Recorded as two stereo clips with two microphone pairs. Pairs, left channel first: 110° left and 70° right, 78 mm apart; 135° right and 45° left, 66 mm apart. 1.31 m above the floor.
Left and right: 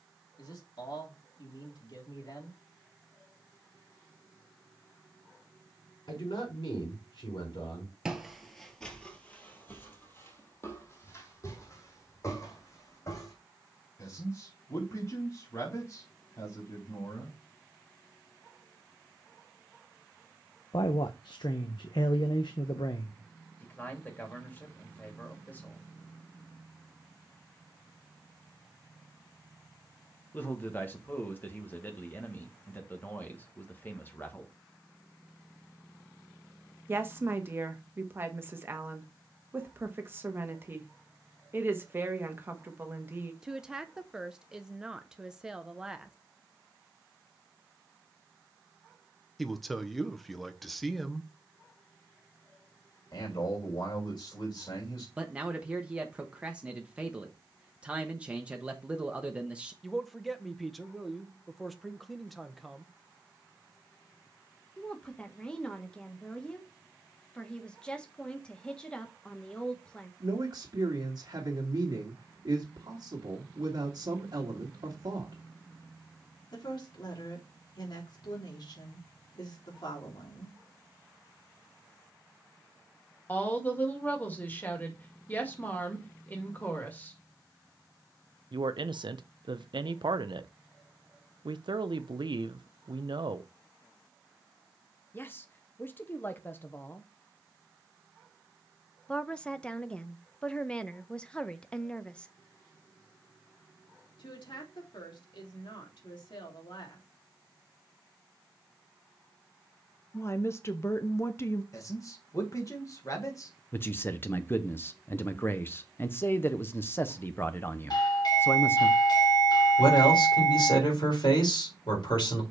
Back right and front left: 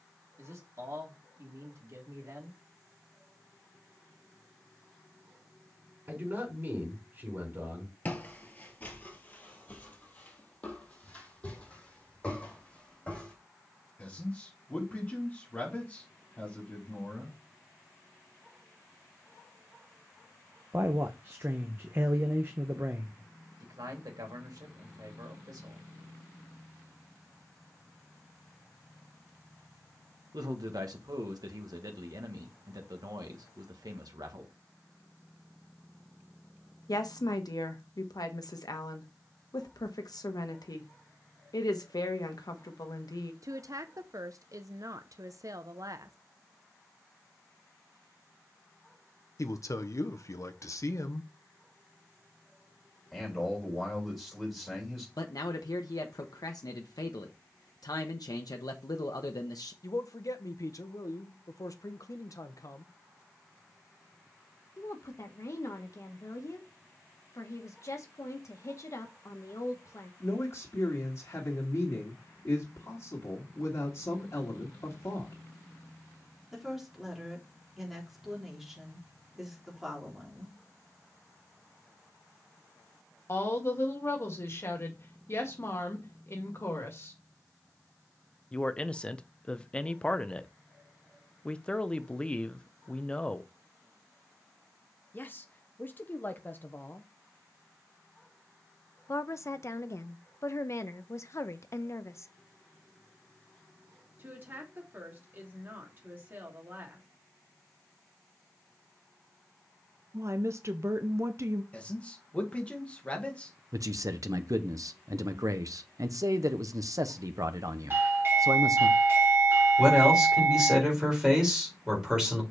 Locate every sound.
0.4 s a man speaking: 85° left, 2.5 m
6.1 s a man speaking: 100° left, 5 m
8.1 s footsteps: 145° right, 1.4 m; by 13.3 s 155° left, 4 m
14.0 s a man speaking: 155° left, 4 m
20.7 s a man speaking: 100° left, 0.6 m
23.6 s a man speaking: 45° left, 2.5 m
30.3 s a man speaking: 50° left, 1.3 m
36.9 s a woman speaking: 130° right, 1.2 m
43.4 s a woman speaking: 15° left, 0.6 m
49.4 s a man speaking: 160° right, 0.9 m
53.1 s a man speaking: 135° left, 4 m
55.2 s a man speaking: 145° right, 1.0 m
59.8 s a man speaking: 160° right, 1.0 m
64.8 s a woman speaking: 170° right, 1.5 m
70.2 s a man speaking: 90° right, 1.9 m
76.5 s a woman speaking: 130° left, 3.5 m
83.3 s a woman speaking: straight behind, 2 m
88.5 s a man speaking: 65° right, 0.7 m
95.1 s a man speaking: 175° left, 1.0 m
99.1 s a woman speaking: 170° right, 0.7 m
104.2 s a woman speaking: 105° left, 3 m
110.1 s a woman speaking: 70° left, 0.6 m
111.7 s a man speaking: 155° left, 1.8 m
113.7 s a man speaking: 55° left, 0.8 m
117.9 s a doorbell: 95° left, 1.5 m
119.8 s a man speaking: 125° left, 4 m